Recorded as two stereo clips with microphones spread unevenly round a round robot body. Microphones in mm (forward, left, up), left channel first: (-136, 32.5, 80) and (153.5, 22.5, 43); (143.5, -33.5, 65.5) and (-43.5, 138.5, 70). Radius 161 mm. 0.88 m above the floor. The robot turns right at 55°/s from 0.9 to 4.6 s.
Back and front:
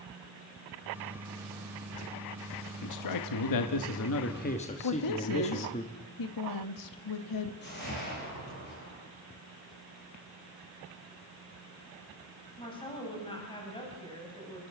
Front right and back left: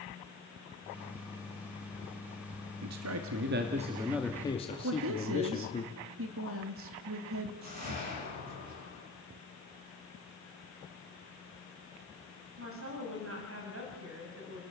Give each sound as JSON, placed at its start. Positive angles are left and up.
{"t": 2.8, "sound": "a man speaking", "azimuth_deg": 150, "distance_m": 1.6}
{"t": 4.8, "sound": "a woman speaking", "azimuth_deg": 175, "distance_m": 2.0}
{"t": 7.6, "sound": "a whoosh", "azimuth_deg": 125, "distance_m": 9.5}
{"t": 12.6, "sound": "a woman speaking", "azimuth_deg": 105, "distance_m": 6.5}